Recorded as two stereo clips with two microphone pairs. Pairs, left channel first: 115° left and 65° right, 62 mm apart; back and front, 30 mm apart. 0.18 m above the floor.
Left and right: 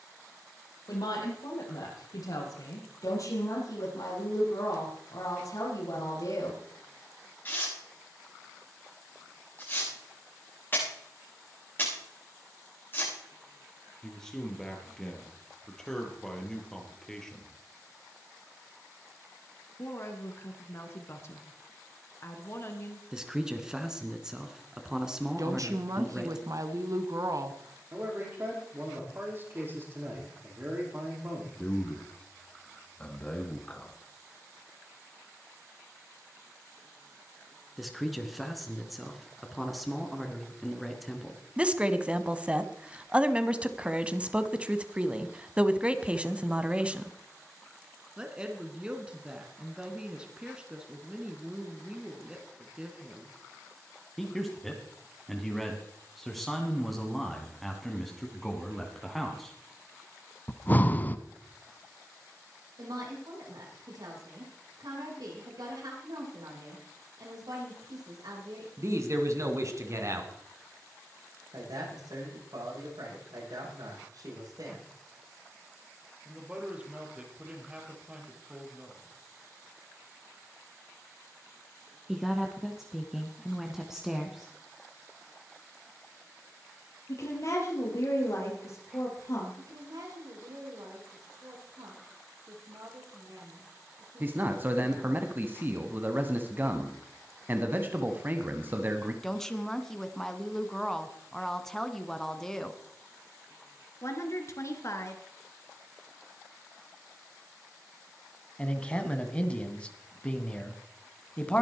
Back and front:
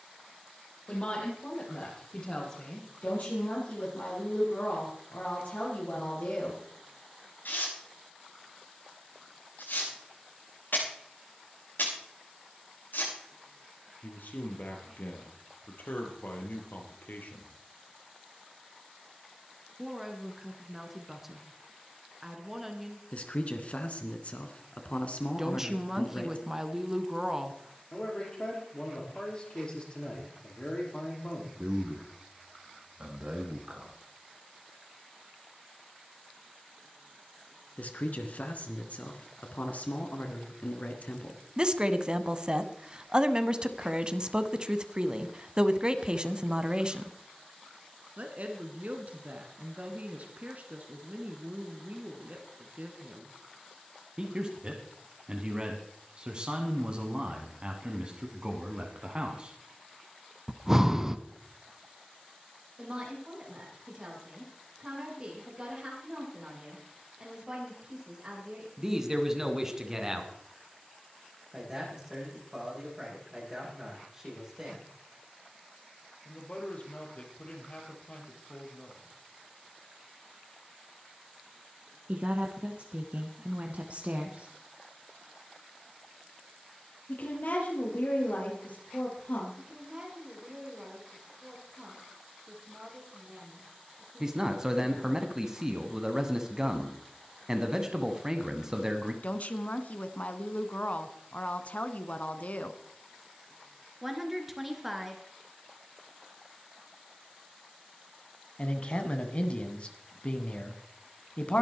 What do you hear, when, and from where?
0.9 s a woman speaking: 125° left, 8 m; by 2.9 s 115° left, 7.5 m
3.0 s a woman speaking: 140° left, 6.5 m
7.5 s tearing paper: 170° left, 10 m
14.0 s a man speaking: 165° right, 4 m
19.8 s a woman speaking: 75° left, 2.5 m
23.1 s a man speaking: 145° right, 2 m
25.4 s a woman speaking: 70° right, 1.7 m
27.9 s a man speaking: 120° right, 7 m
31.6 s a man speaking: 45° left, 1.8 m
37.8 s a man speaking: 155° right, 2.5 m
41.6 s a woman speaking: 10° right, 1.2 m
48.2 s a woman speaking: 5° left, 2 m
54.2 s a man speaking: 30° left, 2.0 m
60.5 s breathing: 65° left, 0.7 m
62.8 s a woman speaking: 65° right, 10 m
68.8 s a man speaking: 65° right, 2 m
71.5 s a man speaking: 75° right, 9.5 m
76.2 s a man speaking: 135° right, 5 m
82.1 s a woman speaking: 15° left, 1.6 m
87.1 s a woman speaking: 150° left, 5 m
89.6 s a woman speaking: 70° right, 7.5 m
94.2 s a man speaking: 50° right, 1.2 m
99.2 s a woman speaking: 165° right, 1.4 m
104.0 s a woman speaking: 80° left, 2.5 m
108.6 s a man speaking: 175° left, 1.9 m